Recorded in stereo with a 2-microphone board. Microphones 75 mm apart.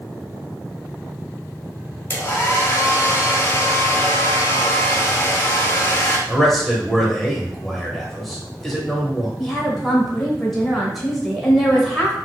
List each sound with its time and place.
2.1 s a hair dryer: 35° left (ahead or behind), 0.8 m
6.3 s a man speaking: centre (ahead or behind), 1.0 m
9.4 s a woman speaking: centre (ahead or behind), 0.9 m